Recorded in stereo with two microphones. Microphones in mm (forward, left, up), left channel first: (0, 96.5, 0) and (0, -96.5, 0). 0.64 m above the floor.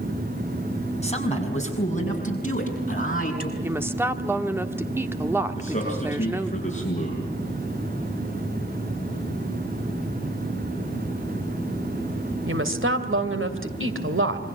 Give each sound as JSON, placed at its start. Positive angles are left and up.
{"t": 1.0, "sound": "a man speaking", "side_deg": 30, "distance_m": 5.5}
{"t": 3.6, "sound": "a woman speaking", "side_deg": -10, "distance_m": 1.6}
{"t": 5.5, "sound": "a man speaking", "side_deg": 35, "distance_m": 7.5}
{"t": 12.5, "sound": "a woman speaking", "side_deg": -75, "distance_m": 2.5}